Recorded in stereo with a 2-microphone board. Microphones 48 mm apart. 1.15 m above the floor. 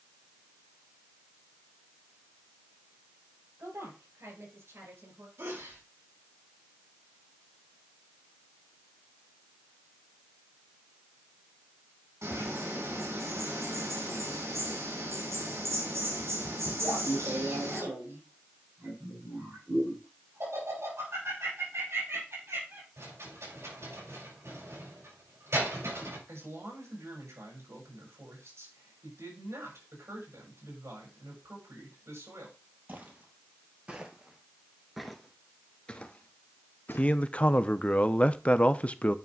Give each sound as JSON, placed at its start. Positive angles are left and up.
{"t": 3.6, "sound": "a woman speaking", "side_deg": -75, "distance_m": 6.0}
{"t": 5.4, "sound": "a sneeze", "side_deg": -65, "distance_m": 3.0}
{"t": 12.2, "sound": "a bird", "side_deg": -80, "distance_m": 4.5}
{"t": 16.8, "sound": "laughter", "side_deg": -75, "distance_m": 5.5}
{"t": 23.0, "sound": "a rattle", "side_deg": -85, "distance_m": 6.0}
{"t": 26.3, "sound": "a man speaking", "side_deg": -85, "distance_m": 6.0}
{"t": 32.9, "sound": "footsteps", "side_deg": -40, "distance_m": 2.0}
{"t": 37.0, "sound": "a man speaking", "side_deg": 25, "distance_m": 0.5}